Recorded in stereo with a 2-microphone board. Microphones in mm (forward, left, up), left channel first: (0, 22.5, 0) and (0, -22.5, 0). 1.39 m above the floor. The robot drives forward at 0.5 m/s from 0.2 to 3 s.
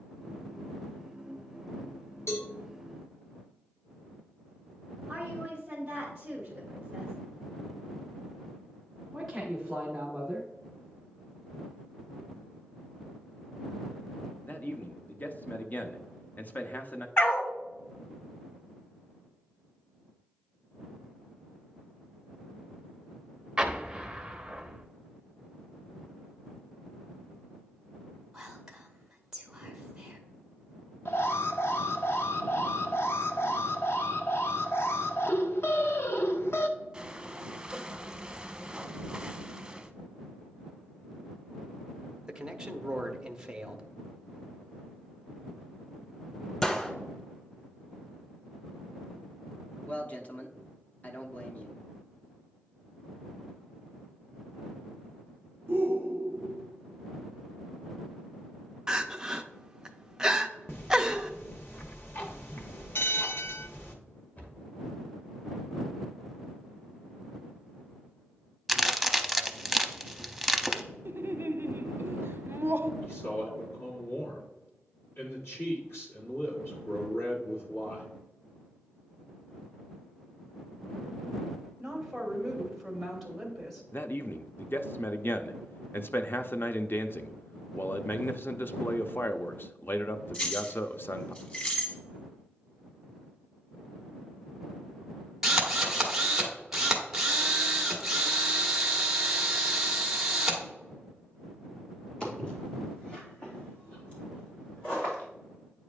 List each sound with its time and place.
2.3 s a cowbell: 65° left (ahead or behind), 1.4 m; by 2.5 s 70° left (ahead or behind), 1.4 m
5.1 s a woman speaking: 25° right (ahead or behind), 2.5 m
9.1 s a man speaking: 5° right (ahead or behind), 1.4 m
14.4 s a man speaking: 35° left (ahead or behind), 0.7 m
17.2 s a dog barking: 60° left (ahead or behind), 1.7 m
23.6 s an explosion: 15° right (ahead or behind), 0.8 m
28.3 s whispering: 20° right (ahead or behind), 2.0 m
31.1 s an alarm: 60° left (ahead or behind), 0.6 m
36.9 s breathing: 15° right (ahead or behind), 0.5 m
42.3 s a man speaking: 20° right (ahead or behind), 0.7 m
46.6 s a gunshot: 20° left (ahead or behind), 1.3 m
49.9 s a man speaking: 30° left (ahead or behind), 1.1 m
55.7 s a shout: 60° right (ahead or behind), 1.2 m
58.9 s crying: 20° right (ahead or behind), 0.5 m
60.7 s ticking: 60° left (ahead or behind), 1.0 m
63.0 s a bell: 50° left (ahead or behind), 0.6 m
64.4 s a cupboard door: 35° left (ahead or behind), 1.9 m
68.7 s a crack: 5° left (ahead or behind), 0.6 m
71.0 s laughter: 60° right (ahead or behind), 0.5 m
73.0 s a man speaking: 65° left (ahead or behind), 2.5 m
81.8 s a woman speaking: 5° right (ahead or behind), 3 m
83.9 s a man speaking: 55° left (ahead or behind), 0.5 m
90.3 s keys jangling: 35° left (ahead or behind), 1.2 m
95.4 s a drill: 15° right (ahead or behind), 1.5 m
102.2 s footsteps: 20° left (ahead or behind), 3 m; by 105.2 s 25° left (ahead or behind), 5 m